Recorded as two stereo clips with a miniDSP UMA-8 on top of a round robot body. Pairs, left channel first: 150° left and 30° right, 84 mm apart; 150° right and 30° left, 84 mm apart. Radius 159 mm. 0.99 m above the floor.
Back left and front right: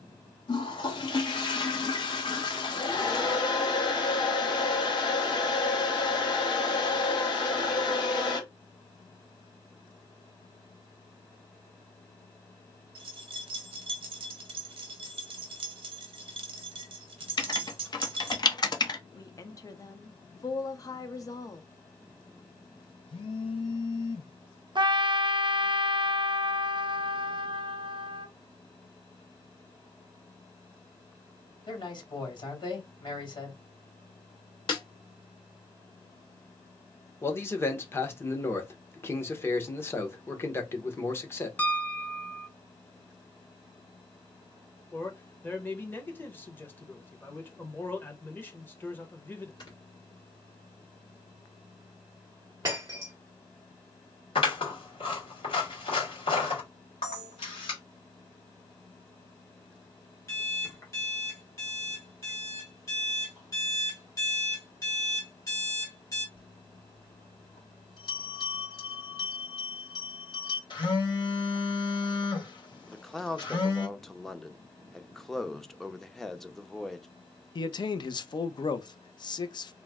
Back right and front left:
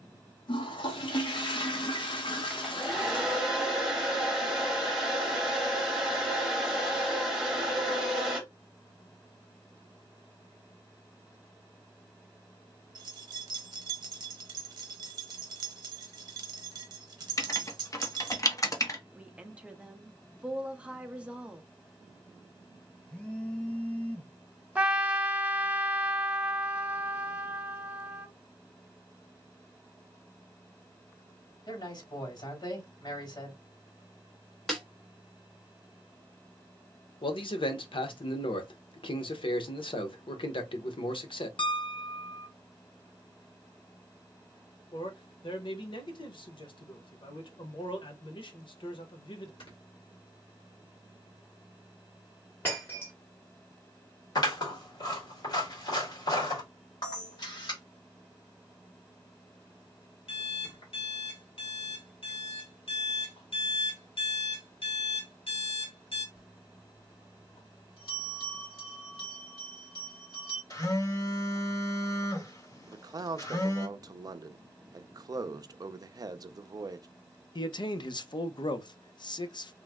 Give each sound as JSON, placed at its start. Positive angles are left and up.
{"t": 0.5, "sound": "a toilet flushing", "azimuth_deg": -175, "distance_m": 0.6}
{"t": 2.5, "sound": "a hair dryer", "azimuth_deg": 115, "distance_m": 1.0}
{"t": 12.9, "sound": "keys jangling", "azimuth_deg": -15, "distance_m": 0.7}
{"t": 17.4, "sound": "writing", "azimuth_deg": 170, "distance_m": 1.0}
{"t": 19.1, "sound": "a woman speaking", "azimuth_deg": 105, "distance_m": 0.7}
{"t": 23.1, "sound": "a phone buzzing", "azimuth_deg": 135, "distance_m": 0.5}
{"t": 24.8, "sound": "a trumpet", "azimuth_deg": -45, "distance_m": 0.8}
{"t": 31.7, "sound": "a man speaking", "azimuth_deg": 180, "distance_m": 2.0}
{"t": 34.7, "sound": "a snare drum", "azimuth_deg": 125, "distance_m": 0.6}
{"t": 37.2, "sound": "a man speaking", "azimuth_deg": -150, "distance_m": 0.9}
{"t": 41.6, "sound": "a piano", "azimuth_deg": -140, "distance_m": 0.7}
{"t": 44.9, "sound": "a man speaking", "azimuth_deg": -145, "distance_m": 1.0}
{"t": 49.6, "sound": "snoring", "azimuth_deg": -170, "distance_m": 1.5}
{"t": 52.6, "sound": "breaking glass", "azimuth_deg": -85, "distance_m": 0.6}
{"t": 54.4, "sound": "scissors", "azimuth_deg": 175, "distance_m": 1.9}
{"t": 57.0, "sound": "a camera shutter", "azimuth_deg": 175, "distance_m": 0.9}
{"t": 60.3, "sound": "an alarm clock", "azimuth_deg": -155, "distance_m": 1.2}
{"t": 66.3, "sound": "a bell", "azimuth_deg": -175, "distance_m": 2.0}
{"t": 70.7, "sound": "a phone buzzing", "azimuth_deg": 170, "distance_m": 1.7}
{"t": 72.9, "sound": "a man speaking", "azimuth_deg": 65, "distance_m": 0.6}
{"t": 77.5, "sound": "a man speaking", "azimuth_deg": 180, "distance_m": 0.6}